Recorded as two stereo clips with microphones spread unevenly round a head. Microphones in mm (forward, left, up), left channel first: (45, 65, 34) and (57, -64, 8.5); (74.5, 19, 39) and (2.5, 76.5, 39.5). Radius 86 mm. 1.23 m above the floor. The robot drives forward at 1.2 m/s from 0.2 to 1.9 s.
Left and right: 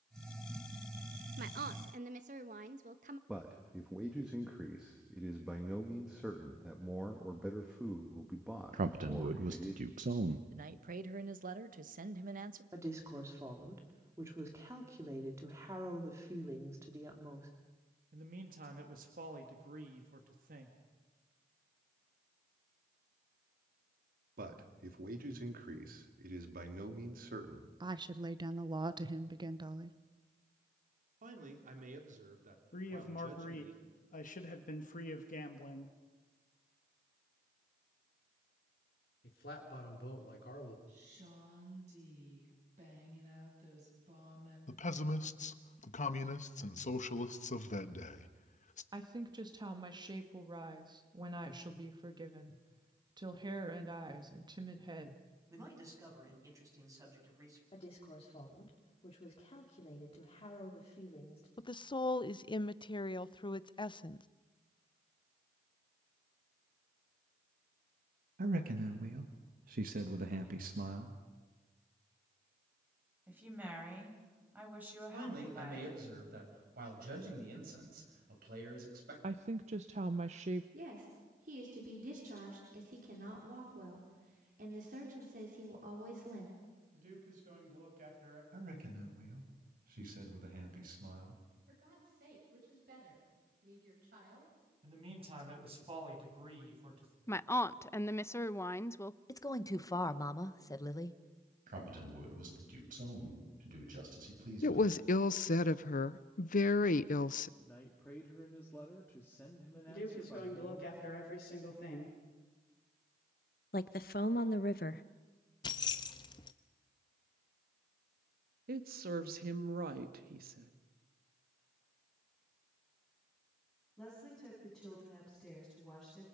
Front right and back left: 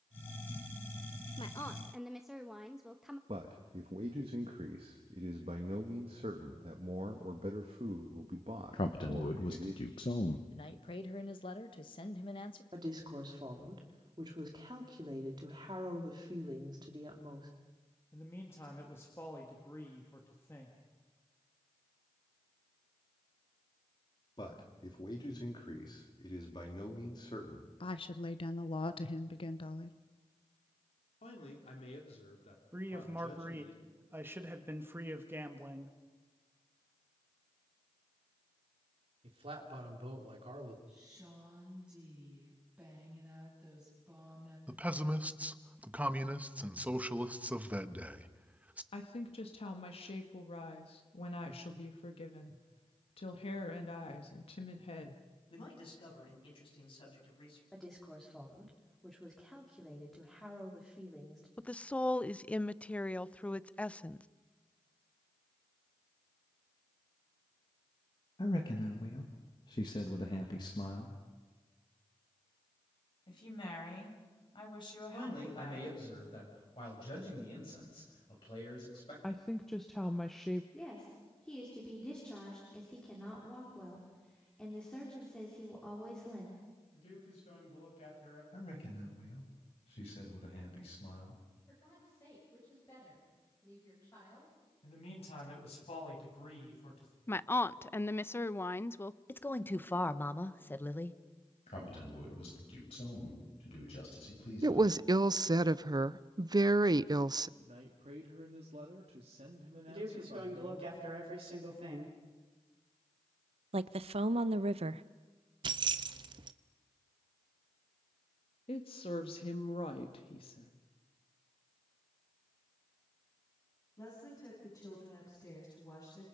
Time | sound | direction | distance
1.4 | a woman speaking | 95° right | 0.8 m
3.3 | a man speaking | 175° right | 1.3 m
8.7 | a man speaking | 80° right | 1.1 m
10.5 | a man speaking | 80° right | 1.3 m
12.7 | a woman speaking | 160° right | 2.5 m
18.1 | a man speaking | 110° right | 1.9 m
24.4 | a man speaking | 95° right | 2.5 m
27.8 | a woman speaking | 40° right | 1.1 m
31.2 | a man speaking | 65° right | 3 m
32.7 | a man speaking | 75° left | 1.7 m
39.2 | a man speaking | 125° left | 3.5 m
40.9 | a woman speaking | 135° right | 8.5 m
44.7 | a man speaking | 65° left | 1.5 m
48.9 | a woman speaking | 30° right | 1.8 m
55.5 | a man speaking | 20° right | 9.5 m
57.7 | a woman speaking | 50° left | 3.5 m
61.6 | a woman speaking | 40° left | 0.7 m
68.4 | a man speaking | 95° right | 1.5 m
73.3 | a woman speaking | 5° right | 7.5 m
75.1 | a man speaking | 95° right | 7.5 m
79.2 | a woman speaking | 125° right | 0.6 m
80.7 | a woman speaking | 120° right | 4 m
86.9 | a man speaking | 65° right | 8.5 m
88.5 | a man speaking | 80° right | 8 m
91.7 | a woman speaking | 110° right | 8.5 m
94.8 | a man speaking | 40° right | 8.5 m
97.3 | a woman speaking | 25° left | 0.7 m
99.3 | a woman speaking | 30° left | 1.3 m
101.7 | a man speaking | 70° right | 8.5 m
104.6 | a woman speaking | 110° left | 0.6 m
107.6 | a man speaking | 175° left | 1.8 m
109.9 | a man speaking | 135° left | 5 m
113.7 | a woman speaking | 130° left | 0.7 m
115.6 | keys jangling | 135° left | 0.6 m
118.7 | a woman speaking | 85° right | 1.5 m
124.0 | a woman speaking | 10° left | 9 m